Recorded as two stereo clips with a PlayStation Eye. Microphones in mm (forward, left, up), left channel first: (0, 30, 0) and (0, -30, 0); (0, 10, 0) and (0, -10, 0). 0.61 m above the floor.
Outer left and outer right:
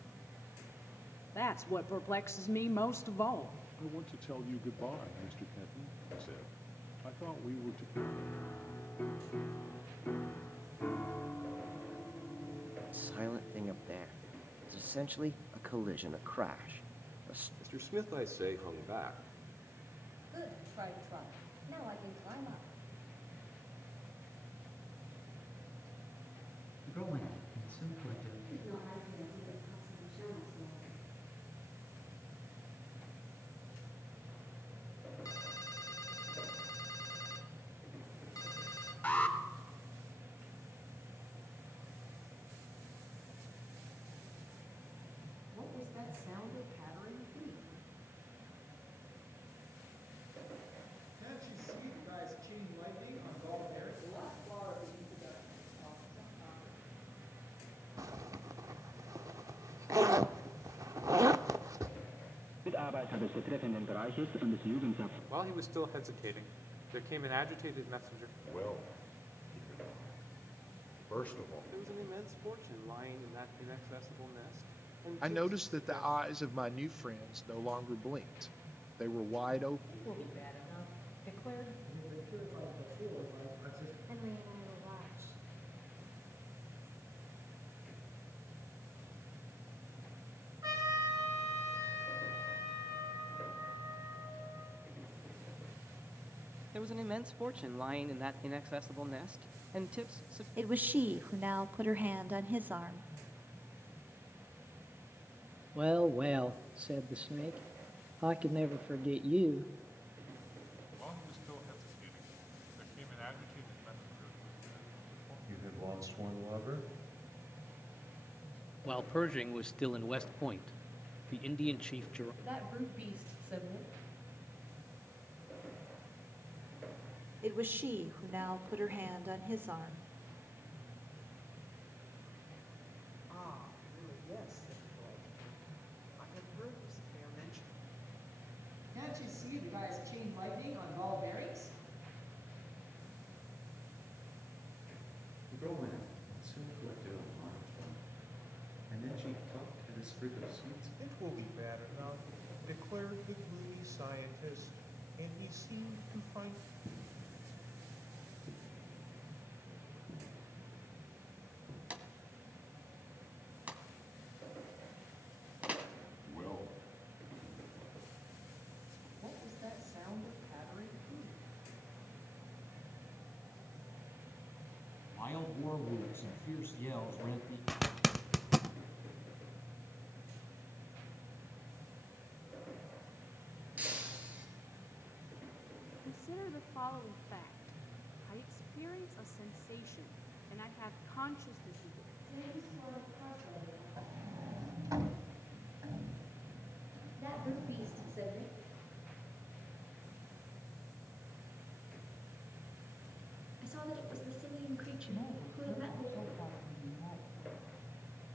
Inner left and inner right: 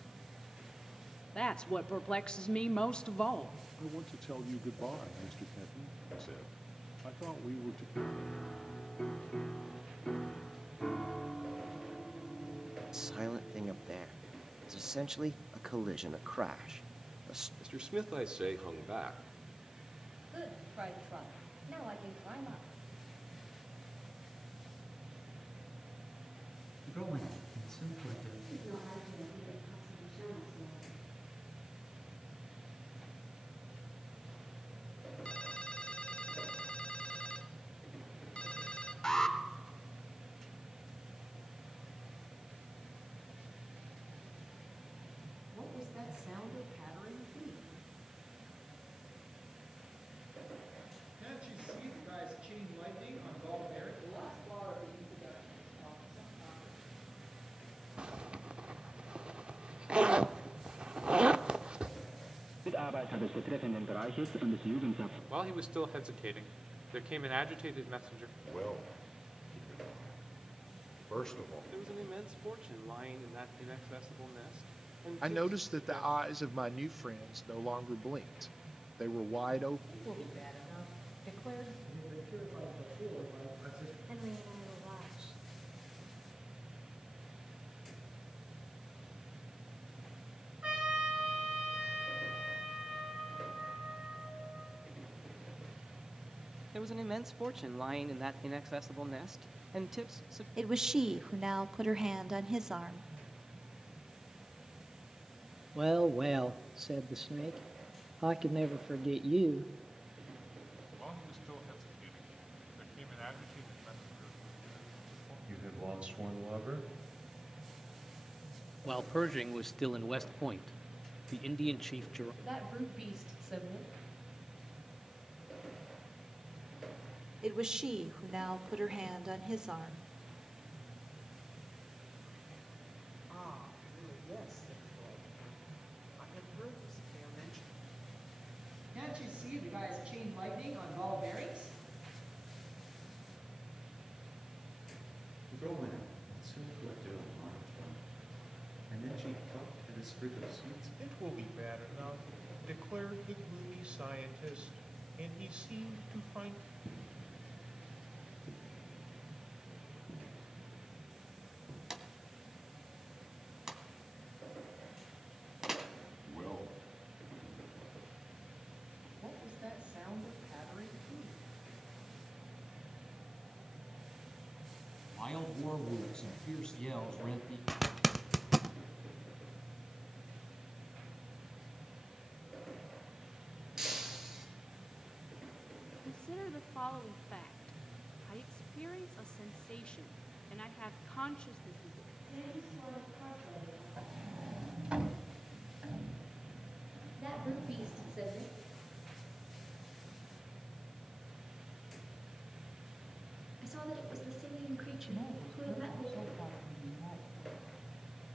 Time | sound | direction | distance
1.4 | a woman speaking | 50° left (ahead or behind) | 1.2 m
3.8 | a man speaking | 20° left (ahead or behind) | 0.7 m
8.0 | a piano | 30° left (ahead or behind) | 0.9 m
12.9 | a man speaking | 30° right (ahead or behind) | 0.6 m
17.6 | a man speaking | 50° right (ahead or behind) | 1.5 m
20.3 | a woman speaking | 75° right (ahead or behind) | 4 m
26.9 | a man speaking | 30° left (ahead or behind) | 4 m
28.4 | a woman speaking | 10° right (ahead or behind) | 8.5 m
35.2 | a ringtone | 85° left | 2.5 m
39.0 | an alarm | 25° left (ahead or behind) | 4 m
45.5 | a woman speaking | 35° right (ahead or behind) | 6 m
51.2 | a woman speaking | 75° right (ahead or behind) | 8.5 m
54.0 | a woman speaking | 10° left (ahead or behind) | 10 m
58.0 | a zipper | 65° right (ahead or behind) | 0.8 m
62.7 | a man speaking | 30° right (ahead or behind) | 0.8 m
65.3 | a man speaking | 60° right (ahead or behind) | 1.3 m
68.4 | a man speaking | 25° left (ahead or behind) | 2 m
71.7 | a man speaking | 55° right (ahead or behind) | 1.5 m
75.2 | a man speaking | 10° right (ahead or behind) | 0.5 m
79.9 | a man speaking | 25° left (ahead or behind) | 3.5 m
81.9 | a man speaking | 70° right (ahead or behind) | 7 m
84.1 | a woman speaking | 45° right (ahead or behind) | 3 m
90.6 | a trumpet | 80° right | 8.5 m
96.7 | a man speaking | 20° right (ahead or behind) | 0.6 m
100.6 | a woman speaking | 30° right (ahead or behind) | 0.9 m
105.8 | a man speaking | 20° right (ahead or behind) | 0.7 m
111.0 | a man speaking | centre (ahead or behind) | 4 m
115.5 | a man speaking | 75° right (ahead or behind) | 3.5 m
118.8 | a man speaking | 15° left (ahead or behind) | 0.5 m
122.4 | a woman speaking | 25° right (ahead or behind) | 4 m
127.4 | a woman speaking | 40° right (ahead or behind) | 1.5 m
133.3 | a woman speaking | 5° right (ahead or behind) | 3 m
138.9 | a woman speaking | 65° right (ahead or behind) | 6 m
145.5 | a man speaking | 15° right (ahead or behind) | 8.5 m
151.0 | a man speaking | 65° right (ahead or behind) | 2.5 m
156.8 | footsteps | 10° right (ahead or behind) | 1.2 m
161.9 | a drawer | 25° right (ahead or behind) | 2 m
166.2 | a man speaking | 15° left (ahead or behind) | 6 m
169.2 | a woman speaking | 75° right (ahead or behind) | 5 m
175.1 | a man speaking | 40° left (ahead or behind) | 3.5 m
177.7 | a zipper | centre (ahead or behind) | 0.6 m
183.8 | breaking glass | 25° right (ahead or behind) | 4.5 m
186.1 | a woman speaking | 55° left (ahead or behind) | 1.1 m
192.2 | a woman speaking | 60° right (ahead or behind) | 6.5 m
194.0 | a sliding door | 75° right (ahead or behind) | 1.6 m
197.2 | a woman speaking | 40° right (ahead or behind) | 9 m
203.6 | a woman speaking | 15° right (ahead or behind) | 6.5 m
205.1 | a woman speaking | 40° left (ahead or behind) | 4 m